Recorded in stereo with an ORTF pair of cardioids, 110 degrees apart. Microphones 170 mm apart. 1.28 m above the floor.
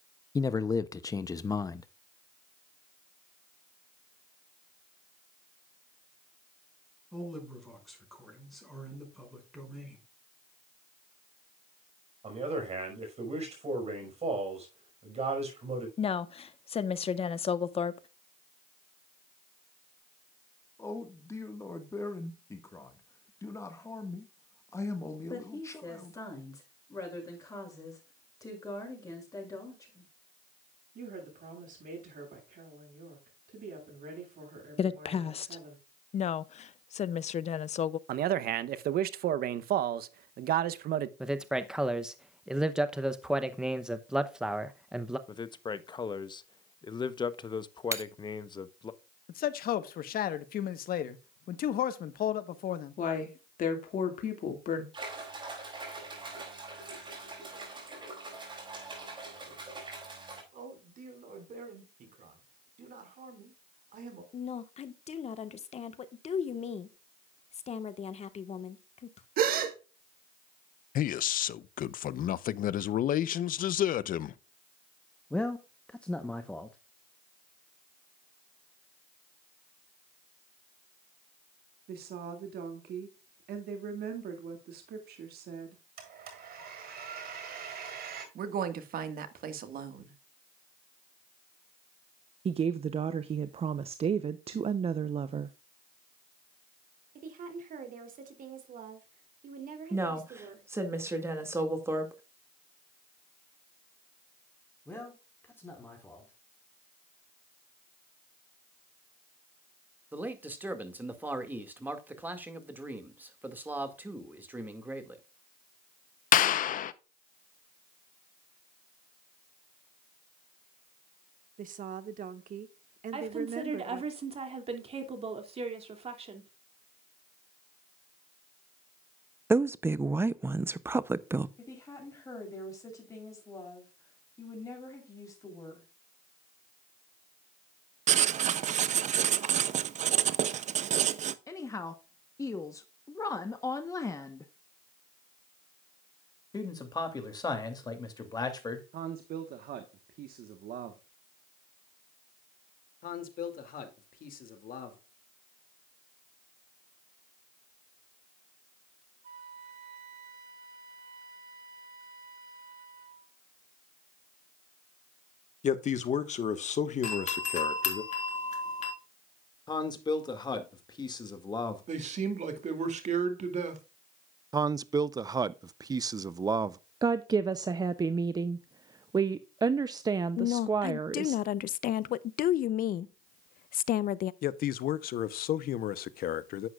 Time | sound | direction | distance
0.3 | a man speaking | 20° left | 0.7 m
7.1 | a man speaking | straight ahead | 6 m
12.2 | a man speaking | 40° right | 5 m
16.0 | a woman speaking | 35° left | 1.0 m
20.8 | a man speaking | 15° left | 1.6 m
25.3 | a woman speaking | 20° left | 6.5 m
30.9 | a woman speaking | 55° right | 7 m
34.8 | a woman speaking | 35° left | 0.9 m
36.1 | a woman speaking | 40° left | 0.5 m
38.1 | a man speaking | 65° right | 0.8 m
41.2 | a man speaking | 5° right | 0.7 m
45.3 | a man speaking | 25° left | 0.9 m
47.9 | breaking glass | 15° right | 1.2 m
49.3 | a man speaking | 60° left | 1.2 m
53.0 | a woman speaking | 50° left | 2 m
54.9 | a splash | 30° right | 6 m
60.5 | a man speaking | 50° right | 5 m
64.3 | a woman speaking | 40° left | 1.4 m
69.4 | a gasp | 60° right | 1.4 m
71.0 | a man speaking | 55° left | 0.7 m
75.3 | a man speaking | 5° left | 1.0 m
81.9 | a woman speaking | 70° right | 2 m
86.0 | a blender | 65° right | 8.5 m
88.3 | a woman speaking | 60° right | 1.7 m
92.5 | a woman speaking | 35° right | 0.7 m
97.2 | a woman speaking | 55° right | 3 m
99.9 | a woman speaking | 15° right | 2 m
104.8 | a man speaking | 10° left | 4.5 m
110.1 | a man speaking | 10° right | 2 m
116.3 | a clap | 55° left | 0.8 m
121.6 | a woman speaking | 55° right | 1.5 m
123.1 | a woman speaking | 35° right | 2.5 m
129.5 | a woman speaking | 15° right | 0.6 m
131.6 | a woman speaking | 20° left | 3.5 m
138.1 | writing | 45° right | 0.6 m
141.5 | a woman speaking | 20° left | 1.1 m
146.5 | a man speaking | 25° left | 2.5 m
148.9 | a man speaking | 60° right | 1.4 m
153.0 | a man speaking | 55° left | 2.5 m
159.2 | a flute | 55° right | 2.5 m
165.6 | a man speaking | 45° left | 1.4 m
167.0 | a doorbell | 45° left | 3.5 m
169.7 | a man speaking | 25° left | 2 m
171.9 | a man speaking | 45° right | 2.5 m
174.5 | a man speaking | 20° right | 0.5 m
177.0 | a woman speaking | 25° right | 0.6 m
180.4 | a woman speaking | 55° left | 0.6 m
184.4 | a man speaking | 65° left | 0.8 m